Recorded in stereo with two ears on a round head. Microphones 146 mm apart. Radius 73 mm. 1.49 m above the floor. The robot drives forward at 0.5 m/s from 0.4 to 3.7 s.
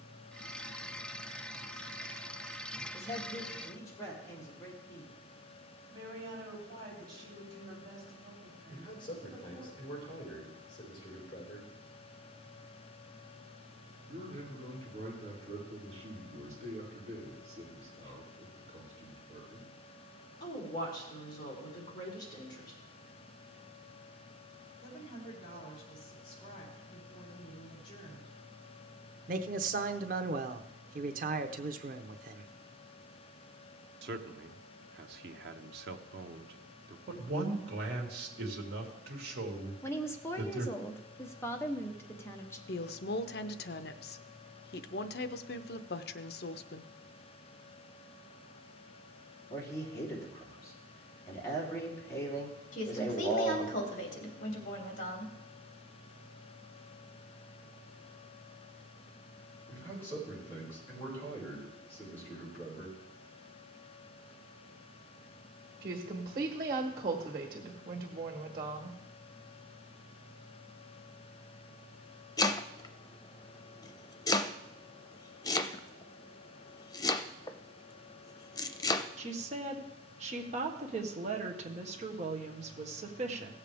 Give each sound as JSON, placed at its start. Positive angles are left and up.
{"t": 2.9, "sound": "a man speaking", "side_deg": 25, "distance_m": 3.0}
{"t": 5.9, "sound": "a woman speaking", "side_deg": -25, "distance_m": 7.5}
{"t": 8.7, "sound": "a man speaking", "side_deg": 35, "distance_m": 5.5}
{"t": 14.1, "sound": "a man speaking", "side_deg": -45, "distance_m": 6.0}
{"t": 20.4, "sound": "a woman speaking", "side_deg": 30, "distance_m": 5.0}
{"t": 24.8, "sound": "a woman speaking", "side_deg": 35, "distance_m": 4.0}
{"t": 29.3, "sound": "a man speaking", "side_deg": -55, "distance_m": 0.8}
{"t": 34.0, "sound": "a man speaking", "side_deg": -70, "distance_m": 0.9}
{"t": 37.1, "sound": "a man speaking", "side_deg": -70, "distance_m": 2.0}
{"t": 39.8, "sound": "a woman speaking", "side_deg": 15, "distance_m": 1.1}
{"t": 42.7, "sound": "a woman speaking", "side_deg": 70, "distance_m": 0.6}
{"t": 49.5, "sound": "a man speaking", "side_deg": 20, "distance_m": 3.5}
{"t": 52.7, "sound": "a woman speaking", "side_deg": 50, "distance_m": 2.5}
{"t": 59.7, "sound": "a man speaking", "side_deg": 15, "distance_m": 6.0}
{"t": 65.8, "sound": "a woman speaking", "side_deg": -60, "distance_m": 1.6}
{"t": 72.4, "sound": "chopping", "side_deg": 25, "distance_m": 0.6}
{"t": 79.2, "sound": "a woman speaking", "side_deg": -45, "distance_m": 1.5}